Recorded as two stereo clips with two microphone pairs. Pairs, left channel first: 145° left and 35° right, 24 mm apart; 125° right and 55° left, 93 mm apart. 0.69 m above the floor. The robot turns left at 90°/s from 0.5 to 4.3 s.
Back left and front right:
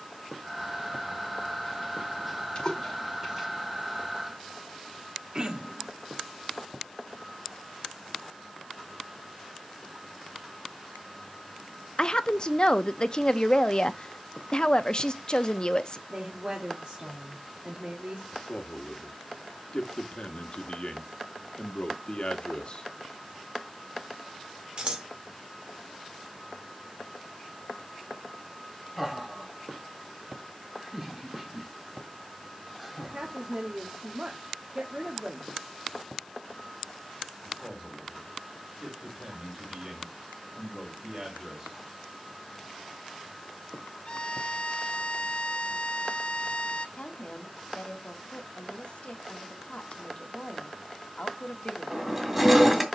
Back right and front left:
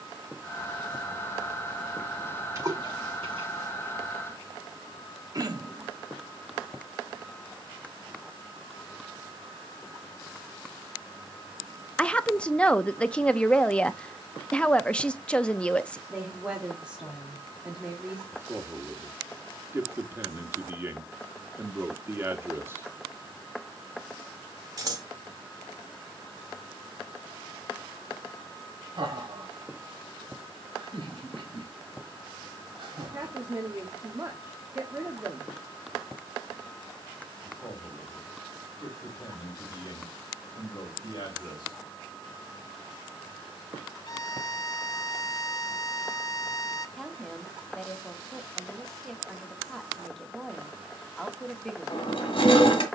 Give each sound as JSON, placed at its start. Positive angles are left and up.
{"t": 2.5, "sound": "a splash", "azimuth_deg": 110, "distance_m": 5.5}
{"t": 5.3, "sound": "throat clearing", "azimuth_deg": 15, "distance_m": 1.0}
{"t": 12.0, "sound": "a woman speaking", "azimuth_deg": 160, "distance_m": 0.5}
{"t": 16.1, "sound": "a woman speaking", "azimuth_deg": -20, "distance_m": 1.6}
{"t": 18.3, "sound": "a man speaking", "azimuth_deg": 115, "distance_m": 1.2}
{"t": 24.8, "sound": "scissors", "azimuth_deg": 5, "distance_m": 1.7}
{"t": 29.0, "sound": "laughter", "azimuth_deg": 45, "distance_m": 2.0}
{"t": 33.1, "sound": "a woman speaking", "azimuth_deg": -5, "distance_m": 1.3}
{"t": 37.5, "sound": "a man speaking", "azimuth_deg": -90, "distance_m": 4.5}
{"t": 44.0, "sound": "a violin", "azimuth_deg": -170, "distance_m": 1.0}
{"t": 47.0, "sound": "a woman speaking", "azimuth_deg": 145, "distance_m": 1.5}
{"t": 51.9, "sound": "crushing", "azimuth_deg": -110, "distance_m": 1.8}